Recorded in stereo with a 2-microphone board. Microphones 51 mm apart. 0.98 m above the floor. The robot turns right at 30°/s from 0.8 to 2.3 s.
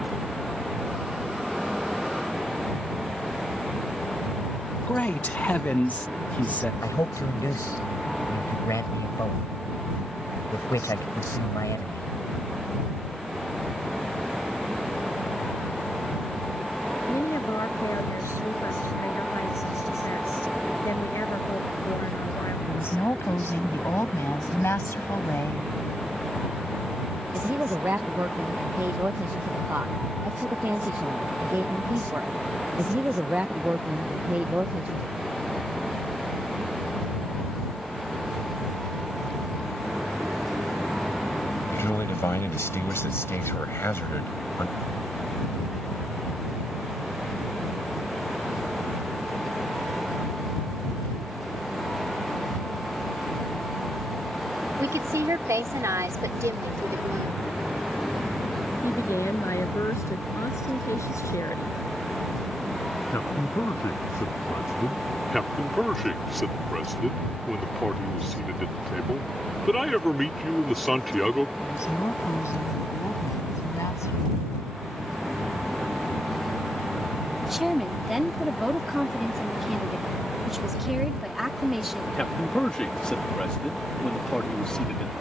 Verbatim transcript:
Great heavens, he said. I hope through this you can grant me a bow, with which I can consume my enemy. Many of our failures sweep us to greater heights of success than we ever hoped for in our wildness. No opposing the old man's masterful way. If he was a rapid workman and paid no attention to the clock, I took a fancy to him and gave him piecework. If he was a rapid workman and paid no attention to You can only divine and distinguish that stakes were hazarded on We could see her face and eyes, but dimly through the gloom. He began by a burst of ostentatious charity. Captain Pershing, said the President. Captain Pershing, said the President, when the party was seated at the table. Did I ever meet you in the Santiago? There's no opposing the old man's masterful. The chairman then put a vote of confidence in the candidate, which was carried by acclamation. Captain Pershing, said the President, when the party was seated at the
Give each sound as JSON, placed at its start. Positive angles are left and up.
{"t": 4.9, "sound": "a man speaking", "side_deg": 30}
{"t": 6.8, "sound": "a man speaking", "side_deg": 85}
{"t": 17.1, "sound": "a woman speaking", "side_deg": 70}
{"t": 22.7, "sound": "a woman speaking", "side_deg": 50}
{"t": 27.3, "sound": "a woman speaking", "side_deg": -40}
{"t": 32.8, "sound": "a woman speaking", "side_deg": -25}
{"t": 41.7, "sound": "a man speaking", "side_deg": 55}
{"t": 54.8, "sound": "a woman speaking", "side_deg": -80}
{"t": 58.8, "sound": "a woman speaking", "side_deg": 75}
{"t": 63.1, "sound": "a man speaking", "side_deg": 60}
{"t": 65.3, "sound": "a man speaking", "side_deg": 0}
{"t": 71.6, "sound": "a woman speaking", "side_deg": 70}
{"t": 77.4, "sound": "a woman speaking", "side_deg": -5}
{"t": 82.2, "sound": "a man speaking", "side_deg": 15}